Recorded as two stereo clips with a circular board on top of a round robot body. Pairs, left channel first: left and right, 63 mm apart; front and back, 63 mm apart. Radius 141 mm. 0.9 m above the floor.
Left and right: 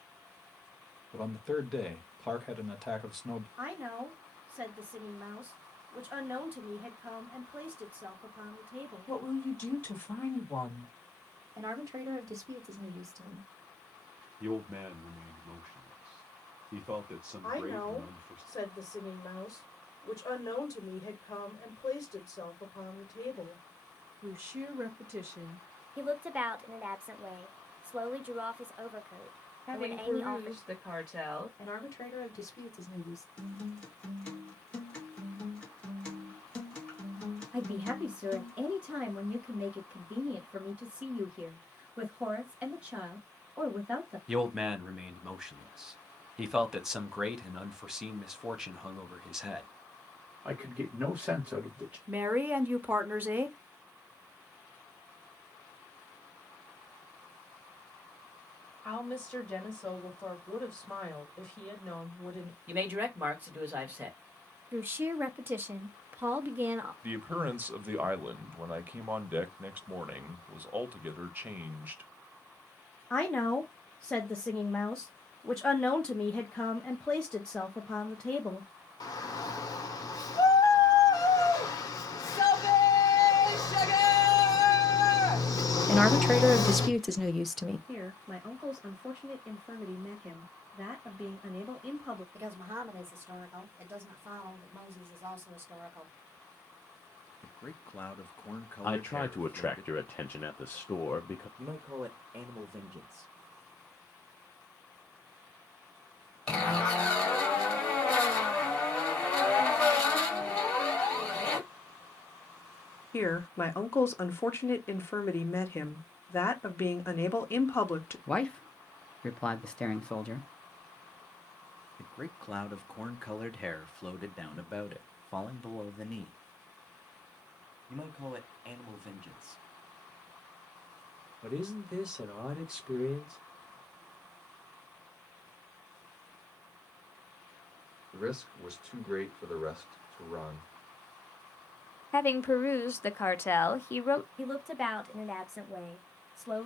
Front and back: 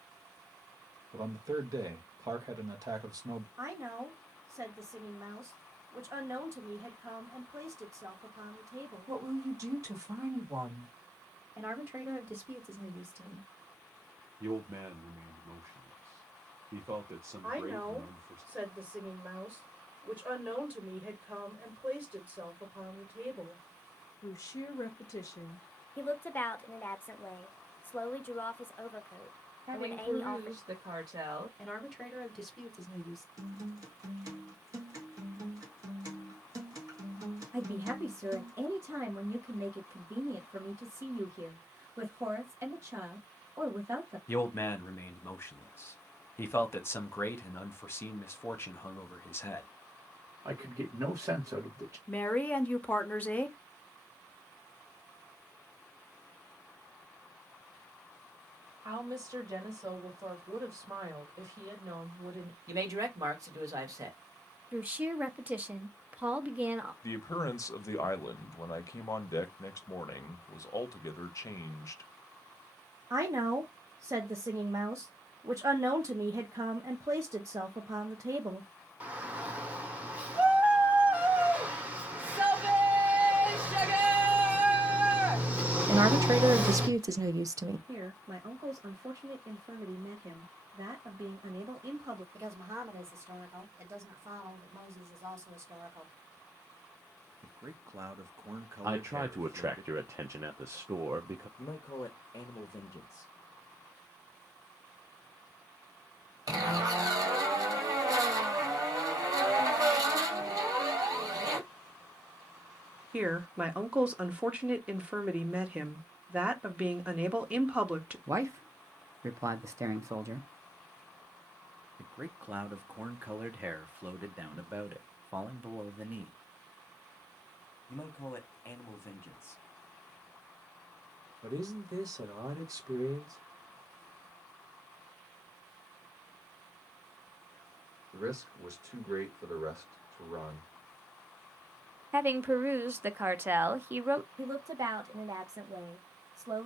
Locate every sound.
1.1 s a man speaking: straight behind, 1.1 m
3.6 s a woman speaking: 150° right, 1.4 m
9.1 s a woman speaking: 155° left, 1.3 m
11.6 s a woman speaking: 125° right, 1.3 m
14.4 s a man speaking: 155° right, 0.9 m
17.4 s a woman speaking: 115° left, 1.2 m
24.2 s a woman speaking: 35° right, 0.7 m
26.0 s a woman speaking: 40° right, 0.9 m
29.7 s a woman speaking: 175° right, 1.5 m
31.6 s a woman speaking: 85° left, 1.4 m
33.4 s a guitar: 160° left, 1.9 m
37.5 s a woman speaking: 155° right, 1.2 m
44.3 s a man speaking: 10° right, 1.0 m
50.5 s a man speaking: 160° right, 1.2 m
52.1 s a woman speaking: 50° right, 0.9 m
58.8 s a woman speaking: 165° left, 1.8 m
62.7 s a man speaking: 150° right, 1.4 m
64.7 s a woman speaking: 130° right, 0.9 m
67.0 s a man speaking: 30° right, 0.7 m
73.1 s a woman speaking: 165° left, 0.8 m
79.0 s a shout: 115° left, 1.0 m
85.9 s a woman speaking: straight behind, 0.6 m
87.9 s a woman speaking: 170° right, 1.6 m
92.3 s a woman speaking: 140° right, 1.5 m
97.4 s a man speaking: 150° left, 0.8 m
98.8 s a man speaking: 145° left, 0.5 m
101.6 s a man speaking: 35° right, 0.6 m
106.5 s a zipper: 165° left, 1.7 m
113.1 s a woman speaking: 120° left, 1.0 m
118.3 s a man speaking: 160° left, 0.8 m
122.0 s a man speaking: 160° left, 0.8 m
127.9 s a man speaking: 25° right, 1.1 m
131.4 s a man speaking: 165° right, 1.1 m
138.1 s a man speaking: 165° right, 1.5 m
142.1 s a woman speaking: 135° left, 0.5 m
144.4 s a woman speaking: straight behind, 0.9 m